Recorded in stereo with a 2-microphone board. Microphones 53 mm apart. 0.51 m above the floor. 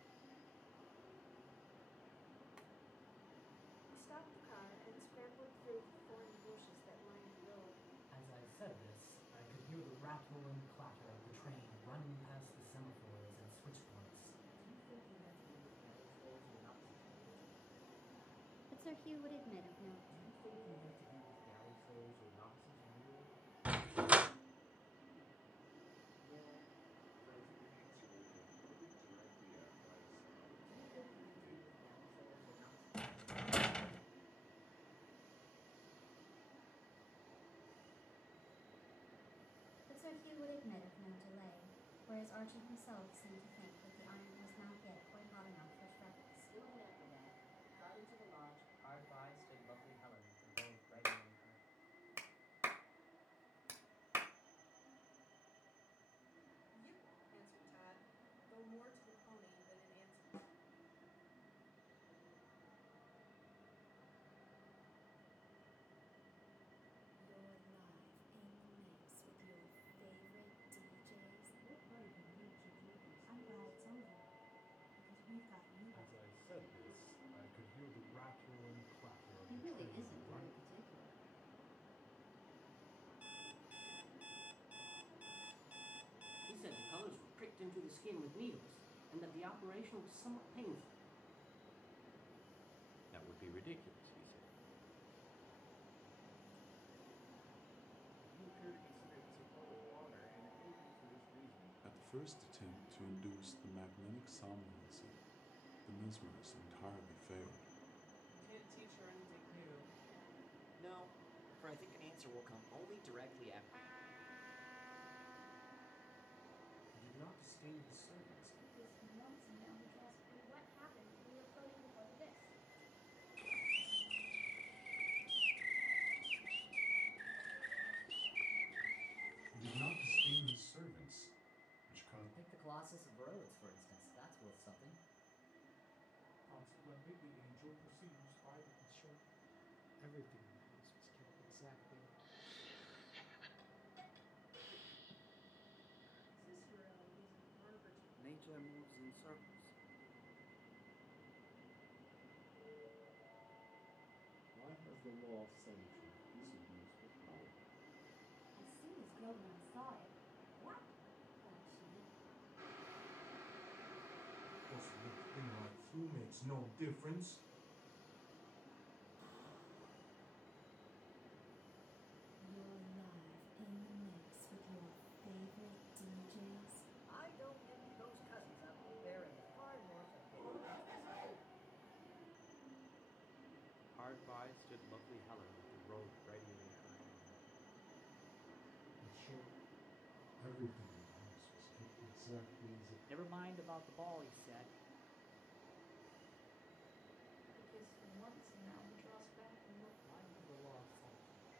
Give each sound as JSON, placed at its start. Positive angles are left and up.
{"t": 2.6, "sound": "boiling", "side_deg": -15, "distance_m": 1.5}
{"t": 3.9, "sound": "a woman speaking", "side_deg": 55, "distance_m": 2.0}
{"t": 8.1, "sound": "a man speaking", "side_deg": 30, "distance_m": 3.5}
{"t": 14.6, "sound": "a man speaking", "side_deg": -55, "distance_m": 4.0}
{"t": 18.7, "sound": "a woman speaking", "side_deg": 20, "distance_m": 0.7}
{"t": 20.1, "sound": "a man speaking", "side_deg": 60, "distance_m": 1.8}
{"t": 23.6, "sound": "a dog barking", "side_deg": -25, "distance_m": 0.5}
{"t": 26.2, "sound": "a man speaking", "side_deg": -80, "distance_m": 6.5}
{"t": 30.6, "sound": "a man speaking", "side_deg": -75, "distance_m": 6.5}
{"t": 32.9, "sound": "a rattle", "side_deg": 15, "distance_m": 0.7}
{"t": 39.9, "sound": "a woman speaking", "side_deg": 60, "distance_m": 2.5}
{"t": 46.2, "sound": "a woman speaking", "side_deg": -60, "distance_m": 5.0}
{"t": 48.8, "sound": "a man speaking", "side_deg": 65, "distance_m": 3.0}
{"t": 50.6, "sound": "a clap", "side_deg": -55, "distance_m": 1.3}
{"t": 56.7, "sound": "a woman speaking", "side_deg": 45, "distance_m": 3.0}
{"t": 60.3, "sound": "a snare drum", "side_deg": 55, "distance_m": 0.5}
{"t": 67.2, "sound": "a woman speaking", "side_deg": -55, "distance_m": 1.6}
{"t": 71.6, "sound": "a woman speaking", "side_deg": -50, "distance_m": 5.5}
{"t": 73.3, "sound": "a woman speaking", "side_deg": -75, "distance_m": 3.5}
{"t": 75.9, "sound": "a man speaking", "side_deg": 30, "distance_m": 1.6}
{"t": 79.5, "sound": "a woman speaking", "side_deg": -70, "distance_m": 3.0}
{"t": 83.2, "sound": "an alarm clock", "side_deg": -25, "distance_m": 0.5}
{"t": 86.5, "sound": "a man speaking", "side_deg": -20, "distance_m": 1.2}
{"t": 93.1, "sound": "a man speaking", "side_deg": 35, "distance_m": 0.8}
{"t": 98.3, "sound": "a man speaking", "side_deg": 15, "distance_m": 2.0}
{"t": 101.8, "sound": "a man speaking", "side_deg": -5, "distance_m": 1.3}
{"t": 108.3, "sound": "a woman speaking", "side_deg": -60, "distance_m": 2.5}
{"t": 110.8, "sound": "a man speaking", "side_deg": -10, "distance_m": 1.3}
{"t": 113.7, "sound": "a trumpet", "side_deg": -10, "distance_m": 1.4}
{"t": 116.9, "sound": "a man speaking", "side_deg": 55, "distance_m": 2.0}
{"t": 118.6, "sound": "a woman speaking", "side_deg": -65, "distance_m": 5.0}
{"t": 120.3, "sound": "a woman speaking", "side_deg": -20, "distance_m": 2.0}
{"t": 123.4, "sound": "a bird", "side_deg": 5, "distance_m": 0.9}
{"t": 129.5, "sound": "a man speaking", "side_deg": -40, "distance_m": 3.0}
{"t": 132.3, "sound": "a man speaking", "side_deg": 45, "distance_m": 2.5}
{"t": 136.5, "sound": "a man speaking", "side_deg": -75, "distance_m": 5.0}
{"t": 138.8, "sound": "a man speaking", "side_deg": 25, "distance_m": 1.2}
{"t": 142.2, "sound": "laughter", "side_deg": 0, "distance_m": 1.7}
{"t": 143.6, "sound": "a hiss", "side_deg": -80, "distance_m": 3.5}
{"t": 146.4, "sound": "a woman speaking", "side_deg": -80, "distance_m": 6.5}
{"t": 148.2, "sound": "a man speaking", "side_deg": 35, "distance_m": 0.8}
{"t": 154.5, "sound": "a man speaking", "side_deg": -70, "distance_m": 6.0}
{"t": 158.6, "sound": "a woman speaking", "side_deg": -50, "distance_m": 3.5}
{"t": 162.6, "sound": "boiling", "side_deg": -80, "distance_m": 5.0}
{"t": 164.7, "sound": "a man speaking", "side_deg": -55, "distance_m": 5.5}
{"t": 169.2, "sound": "a cupboard door", "side_deg": -75, "distance_m": 5.5}
{"t": 172.4, "sound": "a woman speaking", "side_deg": -55, "distance_m": 3.5}
{"t": 177.1, "sound": "a man speaking", "side_deg": 40, "distance_m": 1.4}
{"t": 180.3, "sound": "a shout", "side_deg": -70, "distance_m": 5.0}
{"t": 183.9, "sound": "a man speaking", "side_deg": 35, "distance_m": 0.8}
{"t": 189.0, "sound": "a man speaking", "side_deg": -70, "distance_m": 2.5}
{"t": 193.1, "sound": "a man speaking", "side_deg": -30, "distance_m": 0.9}
{"t": 197.6, "sound": "a woman speaking", "side_deg": -20, "distance_m": 2.5}
{"t": 200.1, "sound": "a man speaking", "side_deg": 30, "distance_m": 1.8}